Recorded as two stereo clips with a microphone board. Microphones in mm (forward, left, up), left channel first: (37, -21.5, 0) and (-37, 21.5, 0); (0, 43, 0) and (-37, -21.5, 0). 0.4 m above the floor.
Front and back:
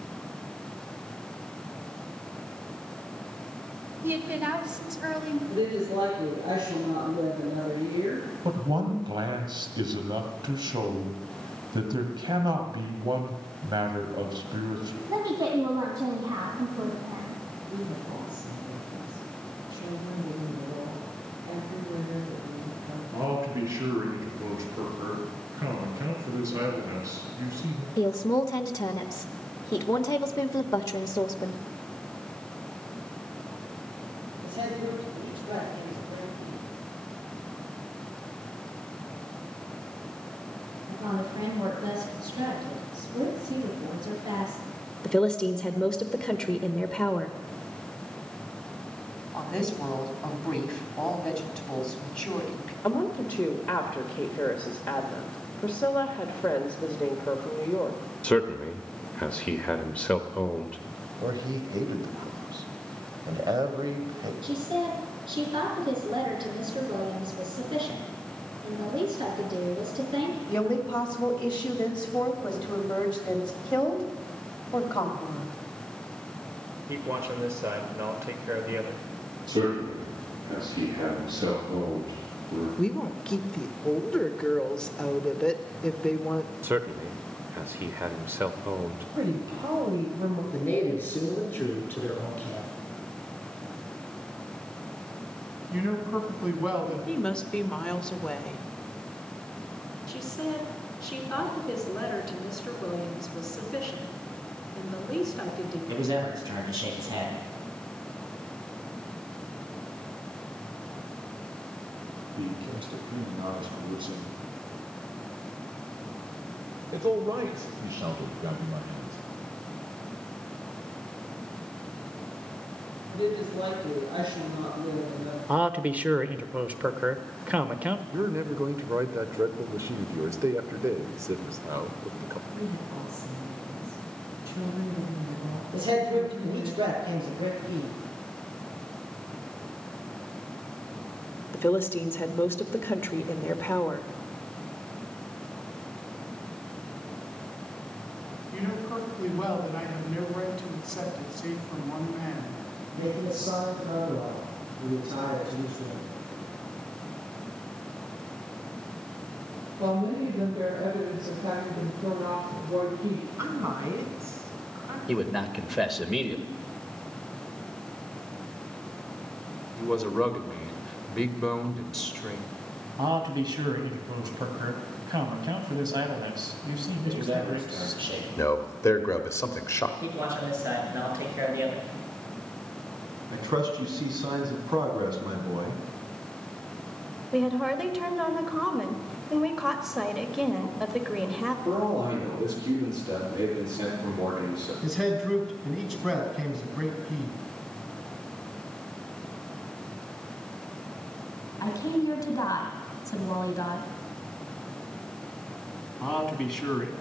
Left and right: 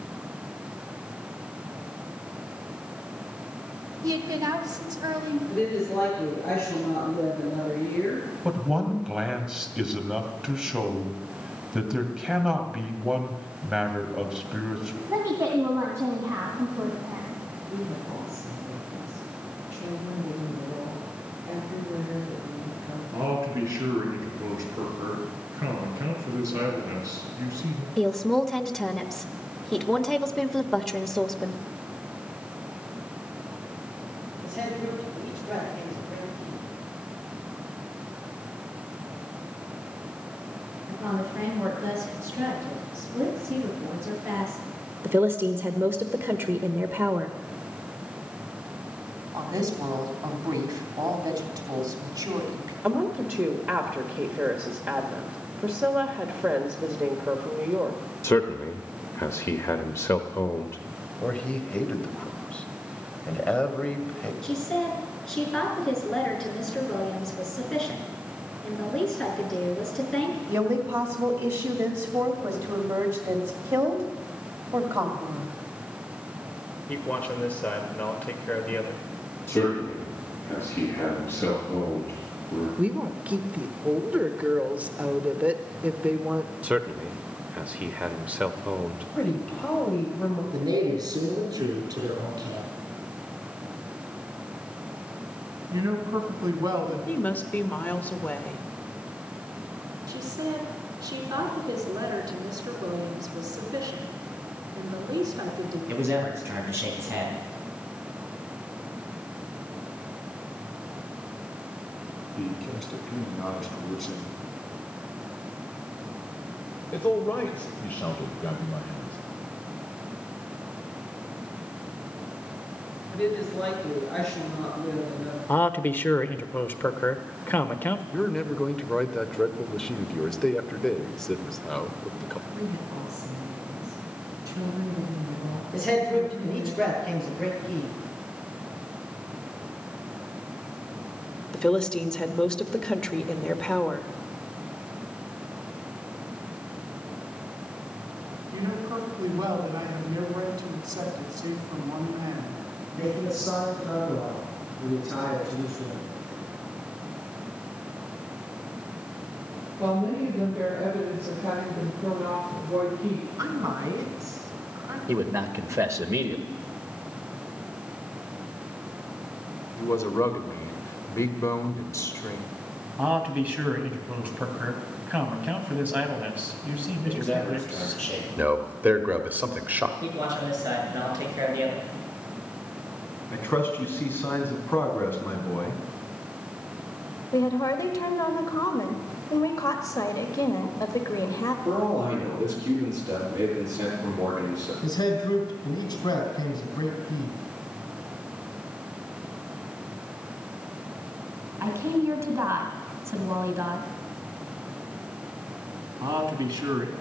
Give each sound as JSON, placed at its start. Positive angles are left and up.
{"t": 4.0, "sound": "a woman speaking", "azimuth_deg": -150, "distance_m": 2.5}
{"t": 5.5, "sound": "a woman speaking", "azimuth_deg": 145, "distance_m": 7.5}
{"t": 8.4, "sound": "a man speaking", "azimuth_deg": 160, "distance_m": 2.0}
{"t": 15.1, "sound": "a woman speaking", "azimuth_deg": -170, "distance_m": 2.5}
{"t": 17.6, "sound": "a woman speaking", "azimuth_deg": 175, "distance_m": 9.5}
{"t": 23.1, "sound": "a man speaking", "azimuth_deg": -160, "distance_m": 6.5}
{"t": 28.0, "sound": "a woman speaking", "azimuth_deg": -25, "distance_m": 0.9}
{"t": 34.4, "sound": "a man speaking", "azimuth_deg": 160, "distance_m": 9.5}
{"t": 40.9, "sound": "a woman speaking", "azimuth_deg": -175, "distance_m": 7.0}
{"t": 45.0, "sound": "a woman speaking", "azimuth_deg": -105, "distance_m": 1.1}
{"t": 49.3, "sound": "a woman speaking", "azimuth_deg": -110, "distance_m": 3.5}
{"t": 52.8, "sound": "a woman speaking", "azimuth_deg": -85, "distance_m": 1.4}
{"t": 58.2, "sound": "a man speaking", "azimuth_deg": 35, "distance_m": 0.9}
{"t": 61.2, "sound": "a man speaking", "azimuth_deg": 135, "distance_m": 2.0}
{"t": 64.4, "sound": "a woman speaking", "azimuth_deg": 145, "distance_m": 6.5}
{"t": 70.5, "sound": "a woman speaking", "azimuth_deg": -100, "distance_m": 2.0}
{"t": 76.9, "sound": "a man speaking", "azimuth_deg": 120, "distance_m": 1.6}
{"t": 79.5, "sound": "a man speaking", "azimuth_deg": 135, "distance_m": 6.5}
{"t": 82.8, "sound": "a woman speaking", "azimuth_deg": -95, "distance_m": 0.9}
{"t": 86.6, "sound": "a man speaking", "azimuth_deg": -170, "distance_m": 1.0}
{"t": 89.2, "sound": "a woman speaking", "azimuth_deg": 130, "distance_m": 2.5}
{"t": 90.5, "sound": "a man speaking", "azimuth_deg": -100, "distance_m": 5.5}
{"t": 95.7, "sound": "a man speaking", "azimuth_deg": -135, "distance_m": 3.5}
{"t": 97.1, "sound": "a woman speaking", "azimuth_deg": 35, "distance_m": 1.2}
{"t": 100.1, "sound": "a woman speaking", "azimuth_deg": -115, "distance_m": 5.0}
{"t": 105.9, "sound": "a man speaking", "azimuth_deg": -175, "distance_m": 4.5}
{"t": 112.4, "sound": "a man speaking", "azimuth_deg": 150, "distance_m": 4.0}
{"t": 116.9, "sound": "a man speaking", "azimuth_deg": 120, "distance_m": 1.3}
{"t": 123.1, "sound": "a woman speaking", "azimuth_deg": 145, "distance_m": 7.5}
{"t": 125.5, "sound": "a man speaking", "azimuth_deg": 95, "distance_m": 1.1}
{"t": 128.1, "sound": "a man speaking", "azimuth_deg": 145, "distance_m": 1.2}
{"t": 132.5, "sound": "a woman speaking", "azimuth_deg": -155, "distance_m": 6.0}
{"t": 135.7, "sound": "a man speaking", "azimuth_deg": 155, "distance_m": 9.0}
{"t": 141.5, "sound": "a woman speaking", "azimuth_deg": -10, "distance_m": 1.0}
{"t": 148.5, "sound": "a man speaking", "azimuth_deg": -110, "distance_m": 4.0}
{"t": 152.9, "sound": "a man speaking", "azimuth_deg": 150, "distance_m": 6.0}
{"t": 159.8, "sound": "a woman speaking", "azimuth_deg": 180, "distance_m": 9.5}
{"t": 163.4, "sound": "a woman speaking", "azimuth_deg": -155, "distance_m": 3.5}
{"t": 165.1, "sound": "a man speaking", "azimuth_deg": -125, "distance_m": 1.6}
{"t": 169.8, "sound": "a man speaking", "azimuth_deg": 55, "distance_m": 1.9}
{"t": 173.0, "sound": "a man speaking", "azimuth_deg": 175, "distance_m": 3.0}
{"t": 177.1, "sound": "a man speaking", "azimuth_deg": 145, "distance_m": 10.0}
{"t": 178.4, "sound": "a man speaking", "azimuth_deg": -70, "distance_m": 1.4}
{"t": 180.0, "sound": "a man speaking", "azimuth_deg": -155, "distance_m": 6.5}
{"t": 183.3, "sound": "a man speaking", "azimuth_deg": 125, "distance_m": 4.0}
{"t": 187.3, "sound": "a woman speaking", "azimuth_deg": 65, "distance_m": 1.7}
{"t": 191.7, "sound": "a man speaking", "azimuth_deg": -165, "distance_m": 9.0}
{"t": 194.8, "sound": "a man speaking", "azimuth_deg": 60, "distance_m": 3.0}
{"t": 201.6, "sound": "a woman speaking", "azimuth_deg": -70, "distance_m": 2.0}
{"t": 206.0, "sound": "a man speaking", "azimuth_deg": -115, "distance_m": 3.0}